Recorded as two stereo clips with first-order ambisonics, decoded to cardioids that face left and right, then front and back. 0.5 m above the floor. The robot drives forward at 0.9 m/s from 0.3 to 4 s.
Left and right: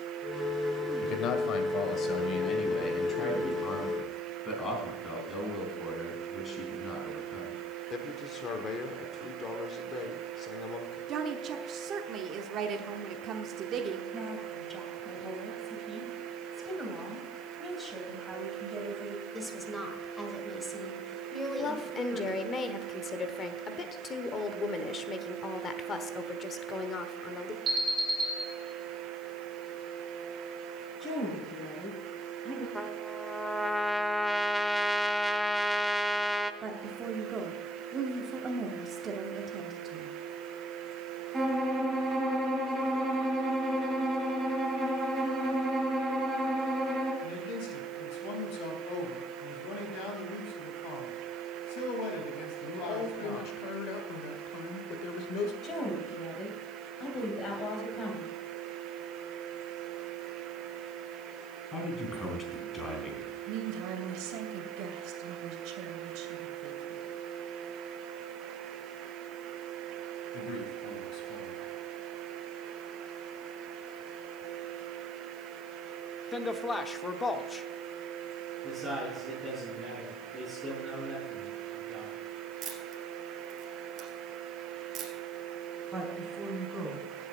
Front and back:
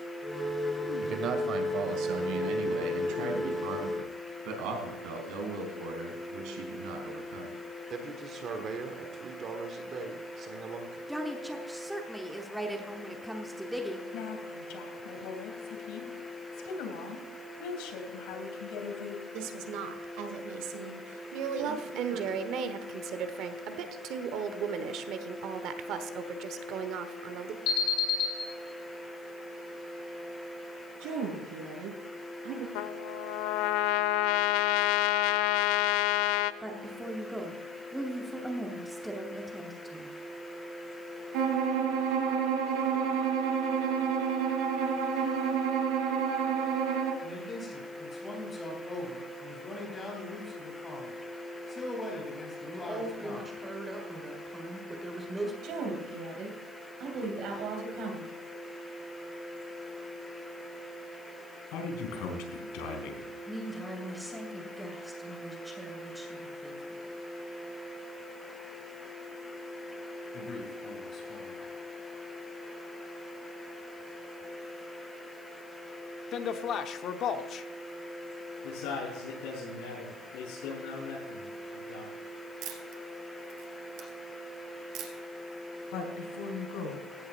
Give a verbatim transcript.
He could not find fault with Sonia in any way and tried to be honorable, but often felt ill will toward her, which she could not overcome. Deputy surveyor at three dollars a day, sang a monkey. Johnny Chuck certainly is right at home when it comes to digging. Now, Jack, my boy, said he, it's been along. We'll show them how we can get over it. This was not, as it may seem. Fluff and Jerry may have considered Frank a bit too old womanish, making all that fuss over just going off on a leap. Join me, Jerry. But before you go, will you for a moment still attend to me? In an instant, it swung himself over and was running down the roots of the pond, silhouetted against the clouds. Gosh, fired up in that pond, but there was no Joe, he added. I believe the outlaws are coming. How did you come to be dining? Meantime, I sank aghast in my chair which she had taken. The brief almost fell. Send a flash for Balch. Besides, it doesn't matter. They still know nothing. But before you go,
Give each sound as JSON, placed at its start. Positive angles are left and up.
{"t": 1.0, "sound": "a man speaking", "azimuth_deg": 125, "distance_m": 1.6}
{"t": 7.9, "sound": "a man speaking", "azimuth_deg": 135, "distance_m": 1.4}
{"t": 11.1, "sound": "a woman speaking", "azimuth_deg": -95, "distance_m": 0.9}
{"t": 14.1, "sound": "a woman speaking", "azimuth_deg": -5, "distance_m": 3.0}
{"t": 19.3, "sound": "a woman speaking", "azimuth_deg": 180, "distance_m": 1.7}
{"t": 21.6, "sound": "a woman speaking", "azimuth_deg": 150, "distance_m": 1.1}
{"t": 27.7, "sound": "an alarm", "azimuth_deg": -25, "distance_m": 3.5}
{"t": 31.0, "sound": "a woman speaking", "azimuth_deg": 170, "distance_m": 6.5}
{"t": 32.8, "sound": "a trumpet", "azimuth_deg": 0, "distance_m": 0.5}
{"t": 36.6, "sound": "a woman speaking", "azimuth_deg": -105, "distance_m": 1.0}
{"t": 41.3, "sound": "a violin", "azimuth_deg": -170, "distance_m": 1.7}
{"t": 47.2, "sound": "a man speaking", "azimuth_deg": 75, "distance_m": 4.0}
{"t": 52.6, "sound": "a man speaking", "azimuth_deg": 105, "distance_m": 1.4}
{"t": 55.6, "sound": "a woman speaking", "azimuth_deg": 145, "distance_m": 3.0}
{"t": 61.7, "sound": "a man speaking", "azimuth_deg": 15, "distance_m": 3.5}
{"t": 63.5, "sound": "a woman speaking", "azimuth_deg": -90, "distance_m": 2.5}
{"t": 70.3, "sound": "a man speaking", "azimuth_deg": 60, "distance_m": 3.5}
{"t": 76.3, "sound": "a man speaking", "azimuth_deg": 20, "distance_m": 0.8}
{"t": 78.6, "sound": "a man speaking", "azimuth_deg": -10, "distance_m": 5.5}
{"t": 82.6, "sound": "a camera shutter", "azimuth_deg": -145, "distance_m": 2.5}
{"t": 85.9, "sound": "a woman speaking", "azimuth_deg": -5, "distance_m": 4.0}